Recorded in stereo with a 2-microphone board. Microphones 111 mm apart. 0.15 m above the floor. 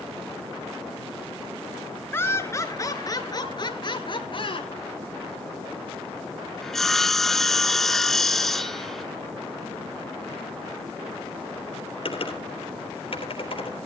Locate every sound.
2.1 s laughter: 20° left (ahead or behind), 1.9 m; by 4.7 s 50° left (ahead or behind), 3 m
6.6 s sawing: centre (ahead or behind), 0.7 m
12.1 s typing on a keyboard: 55° left (ahead or behind), 3 m